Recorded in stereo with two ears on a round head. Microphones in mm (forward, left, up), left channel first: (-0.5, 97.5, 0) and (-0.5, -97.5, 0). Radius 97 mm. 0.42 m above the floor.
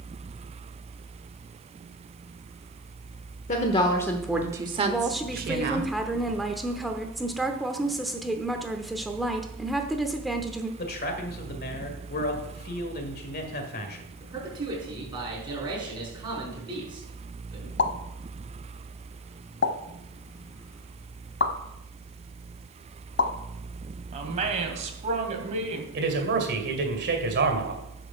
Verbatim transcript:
seven dollars and forty-two cents. Walls should be free from pattern and light and color, since dark walls necessitate much artificial light and have the disadvantage of... The trappings of the mare were of the field and Ginetta fashion. Perpetuity by generation is common to beasts. A man sprung at me. It is a mercy he didn't shake his arm off.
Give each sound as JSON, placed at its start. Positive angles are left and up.
{"t": 3.5, "sound": "a woman speaking", "side_deg": 35, "distance_m": 1.1}
{"t": 4.9, "sound": "a woman speaking", "side_deg": 0, "distance_m": 0.8}
{"t": 10.8, "sound": "a man speaking", "side_deg": 45, "distance_m": 1.8}
{"t": 14.2, "sound": "a man speaking", "side_deg": -20, "distance_m": 5.5}
{"t": 17.8, "sound": "a pop", "side_deg": 55, "distance_m": 1.0}
{"t": 24.1, "sound": "a woman speaking", "side_deg": -35, "distance_m": 2.0}
{"t": 25.9, "sound": "a man speaking", "side_deg": -55, "distance_m": 2.5}